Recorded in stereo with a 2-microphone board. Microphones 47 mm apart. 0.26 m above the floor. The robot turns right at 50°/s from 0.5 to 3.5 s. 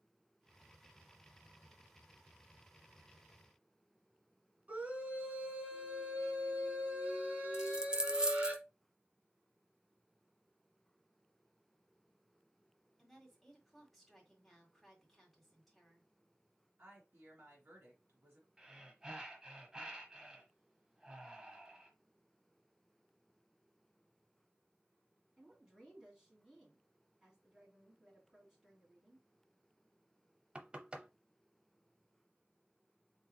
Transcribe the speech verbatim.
And that is eight o'clock striking now, cried the Countess in terror. I fear my verdict was a... And what dream does she mean? Asked the dragoon who had approached during the reading.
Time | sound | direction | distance
4.7 | a scream | 35° right (ahead or behind) | 3 m
7.5 | a dropped coin | 15° right (ahead or behind) | 0.6 m
13.0 | a woman speaking | centre (ahead or behind) | 2.0 m
16.8 | a woman speaking | 55° right (ahead or behind) | 2.5 m
18.6 | breathing | 15° right (ahead or behind) | 1.0 m
25.4 | a woman speaking | 15° right (ahead or behind) | 2 m
30.6 | knocking | 20° right (ahead or behind) | 0.7 m